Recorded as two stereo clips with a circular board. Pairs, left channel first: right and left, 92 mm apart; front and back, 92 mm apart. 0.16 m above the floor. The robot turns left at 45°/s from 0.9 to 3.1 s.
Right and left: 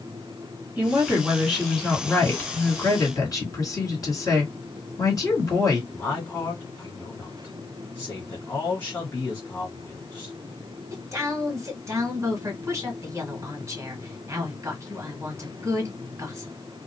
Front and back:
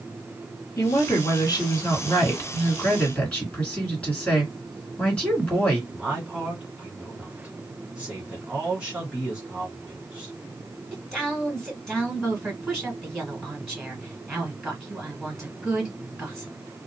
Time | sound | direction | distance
0.8 | a woman speaking | 25° left | 2 m
5.9 | a man speaking | 115° right | 1.3 m
10.9 | a woman speaking | 85° left | 1.8 m